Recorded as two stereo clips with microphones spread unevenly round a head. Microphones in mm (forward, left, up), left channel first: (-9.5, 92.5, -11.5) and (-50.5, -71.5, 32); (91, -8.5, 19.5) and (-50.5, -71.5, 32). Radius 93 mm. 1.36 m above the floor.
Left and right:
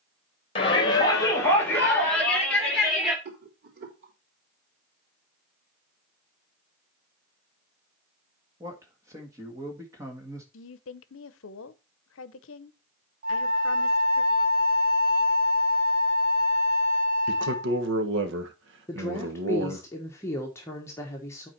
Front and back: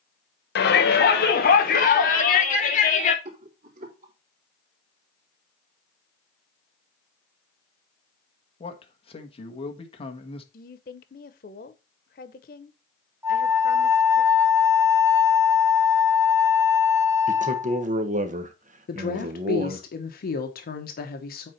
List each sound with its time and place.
0.6 s a shout: 10° left, 1.7 m; by 3.1 s 15° right, 3.5 m
3.2 s a rattle: 120° right, 3.5 m
8.6 s a man speaking: 30° right, 1.7 m
10.5 s a woman speaking: 70° left, 0.7 m
13.2 s a flute: 85° right, 1.2 m
17.3 s a man speaking: 115° right, 1.5 m
18.9 s a woman speaking: straight ahead, 1.3 m